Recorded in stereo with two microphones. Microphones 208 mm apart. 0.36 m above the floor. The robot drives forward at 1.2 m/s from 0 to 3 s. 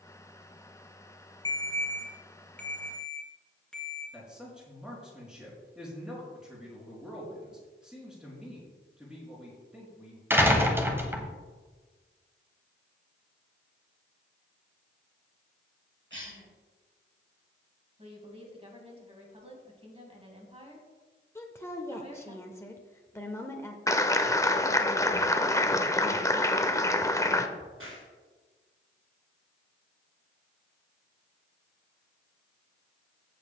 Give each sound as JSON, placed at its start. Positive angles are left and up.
{"t": 1.4, "sound": "a ringtone", "side_deg": 20, "distance_m": 0.6}
{"t": 4.1, "sound": "a man speaking", "side_deg": -5, "distance_m": 4.0}
{"t": 10.3, "sound": "a door slam", "side_deg": -10, "distance_m": 1.2}
{"t": 16.1, "sound": "a cough", "side_deg": -60, "distance_m": 3.5}
{"t": 18.0, "sound": "a woman speaking", "side_deg": -25, "distance_m": 2.5}
{"t": 21.4, "sound": "a woman speaking", "side_deg": 10, "distance_m": 0.9}
{"t": 23.9, "sound": "a clap", "side_deg": 15, "distance_m": 0.6}
{"t": 27.6, "sound": "a crack", "side_deg": -70, "distance_m": 2.5}